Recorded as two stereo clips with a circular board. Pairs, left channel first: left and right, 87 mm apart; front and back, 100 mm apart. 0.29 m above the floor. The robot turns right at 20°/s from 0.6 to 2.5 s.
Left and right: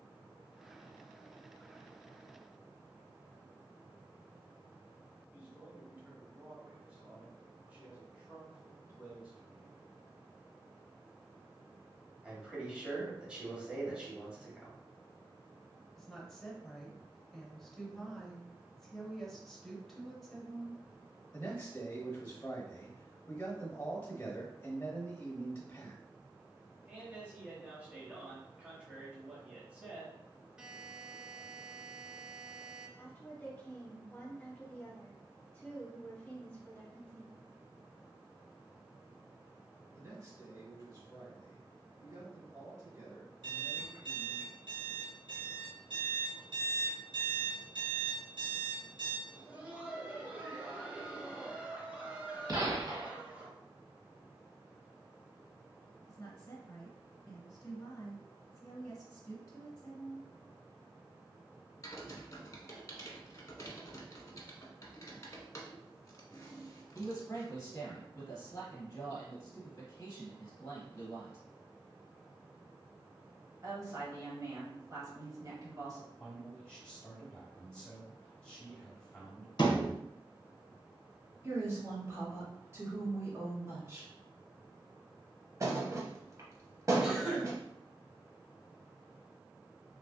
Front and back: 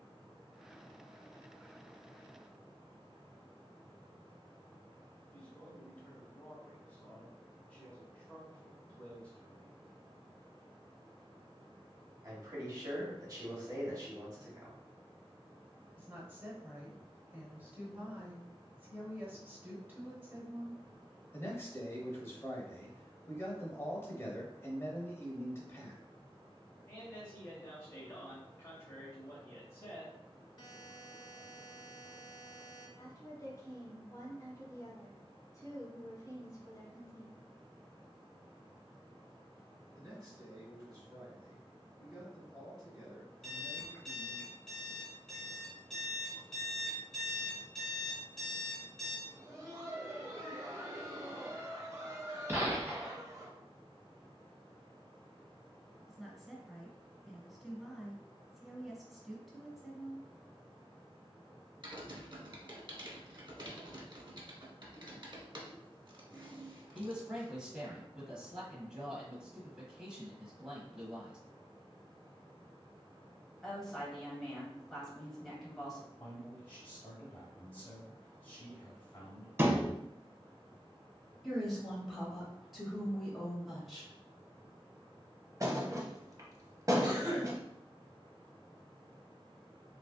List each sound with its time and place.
5.3 s a man speaking: 55° right, 1.5 m
12.2 s a man speaking: 165° right, 1.4 m
16.0 s a woman speaking: 170° left, 1.0 m
21.3 s a man speaking: 35° left, 1.1 m
26.9 s a man speaking: 35° right, 1.0 m
30.6 s a buzzer: 10° right, 0.8 m
33.0 s a woman speaking: 25° left, 1.3 m
40.0 s a man speaking: 135° right, 1.8 m
43.4 s an alarm clock: 90° right, 1.6 m
49.3 s laughter: 155° right, 1.1 m
52.5 s a gunshot: 120° right, 1.3 m
56.1 s a woman speaking: 95° left, 1.0 m
61.8 s typing on a keyboard: 140° left, 0.9 m
67.0 s a man speaking: 115° left, 1.1 m
73.6 s a woman speaking: 90° right, 1.6 m
76.2 s a man speaking: 30° left, 1.4 m
79.6 s a thud: 115° left, 0.6 m
81.4 s a woman speaking: 95° right, 1.2 m
85.6 s a thud: 130° right, 0.7 m
87.0 s a cough: 170° right, 1.7 m